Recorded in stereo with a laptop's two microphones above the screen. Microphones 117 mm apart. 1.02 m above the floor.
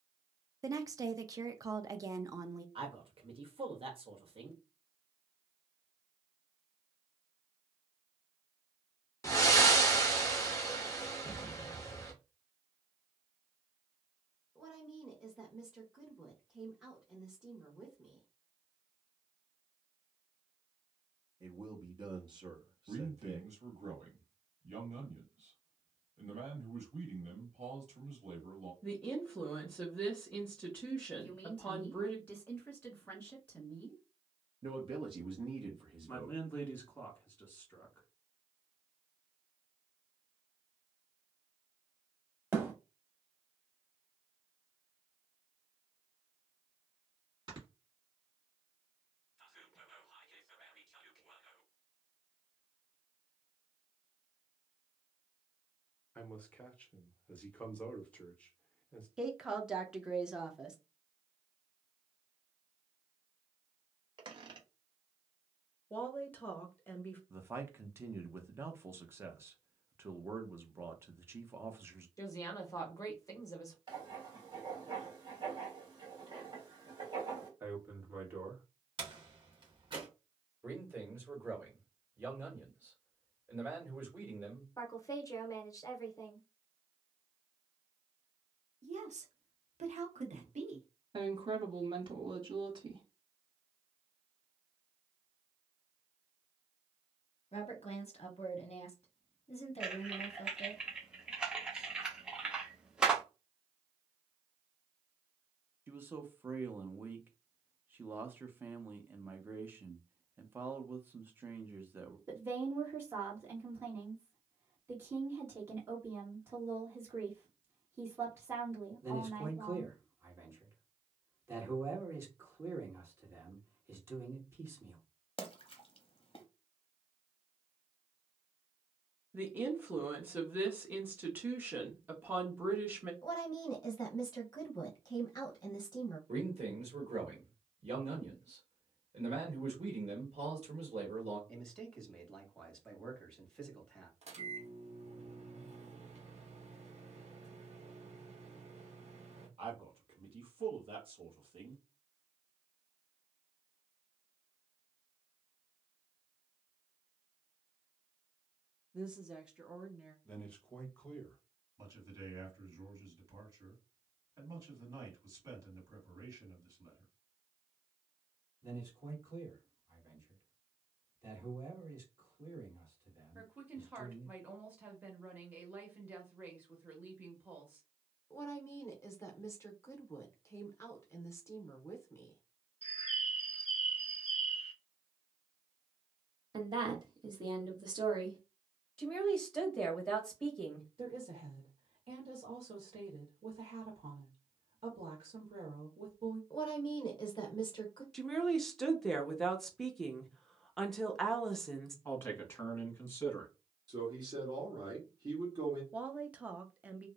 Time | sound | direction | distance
0.6 | a woman speaking | 30° right (ahead or behind) | 0.6 m
2.8 | a man speaking | 50° right (ahead or behind) | 1.1 m
9.2 | breathing | 30° left (ahead or behind) | 0.5 m
14.6 | a woman speaking | 5° right (ahead or behind) | 1.1 m
21.4 | a man speaking | 40° right (ahead or behind) | 0.9 m
22.9 | a man speaking | 70° right (ahead or behind) | 1.1 m
28.8 | a woman speaking | 10° left (ahead or behind) | 1.2 m
31.2 | a woman speaking | 15° left (ahead or behind) | 1.8 m
34.6 | a man speaking | 45° right (ahead or behind) | 0.8 m
36.1 | a man speaking | 15° left (ahead or behind) | 1.6 m
42.5 | a thud | 15° right (ahead or behind) | 0.9 m
47.5 | snoring | 40° right (ahead or behind) | 1.8 m
49.4 | whispering | centre (ahead or behind) | 1.3 m
56.1 | a man speaking | 10° left (ahead or behind) | 0.6 m
59.2 | a woman speaking | 5° right (ahead or behind) | 0.7 m
64.2 | a squeak | 40° right (ahead or behind) | 0.8 m
65.9 | a woman speaking | 15° left (ahead or behind) | 0.8 m
67.3 | a man speaking | 20° right (ahead or behind) | 0.7 m
72.2 | a woman speaking | 30° left (ahead or behind) | 0.6 m
73.9 | writing | 40° right (ahead or behind) | 1.5 m
77.6 | a man speaking | 15° right (ahead or behind) | 1.4 m
79.0 | a door slam | 45° right (ahead or behind) | 1.3 m
80.6 | a man speaking | 20° right (ahead or behind) | 1.9 m
84.8 | a woman speaking | 30° left (ahead or behind) | 0.6 m
88.8 | a woman speaking | 75° right (ahead or behind) | 0.7 m
91.1 | a woman speaking | 40° right (ahead or behind) | 1.5 m
97.5 | a woman speaking | 60° left (ahead or behind) | 0.6 m
99.8 | typing on a keyboard | 5° right (ahead or behind) | 0.8 m
105.9 | a man speaking | 15° right (ahead or behind) | 0.6 m
112.3 | a woman speaking | 20° right (ahead or behind) | 1.4 m
119.0 | a man speaking | 20° right (ahead or behind) | 1.5 m
125.4 | a splash | 50° left (ahead or behind) | 0.6 m
129.3 | a woman speaking | 15° right (ahead or behind) | 1.1 m
133.2 | a woman speaking | 35° left (ahead or behind) | 0.8 m
136.3 | a man speaking | 60° right (ahead or behind) | 1.1 m
141.5 | a man speaking | 5° left (ahead or behind) | 1.5 m
144.2 | a microwave | 65° right (ahead or behind) | 1.0 m
149.6 | a man speaking | 50° right (ahead or behind) | 1.3 m
158.9 | a woman speaking | 10° right (ahead or behind) | 0.6 m
160.2 | a man speaking | 10° left (ahead or behind) | 1.0 m
161.8 | a man speaking | 30° right (ahead or behind) | 2 m
168.6 | a man speaking | 25° right (ahead or behind) | 2 m
173.3 | a woman speaking | 15° right (ahead or behind) | 0.8 m
178.3 | a woman speaking | 25° left (ahead or behind) | 0.6 m
182.8 | a bird | 55° left (ahead or behind) | 0.6 m
186.5 | a woman speaking | 40° right (ahead or behind) | 1.1 m
189.0 | a woman speaking | 5° left (ahead or behind) | 1.3 m
191.0 | a woman speaking | 40° right (ahead or behind) | 1.3 m
196.5 | a woman speaking | 45° left (ahead or behind) | 0.6 m
198.1 | a woman speaking | 5° left (ahead or behind) | 0.7 m
202.1 | a man speaking | 20° left (ahead or behind) | 1.3 m
203.9 | a man speaking | 35° right (ahead or behind) | 1.2 m
205.9 | a woman speaking | 15° right (ahead or behind) | 0.5 m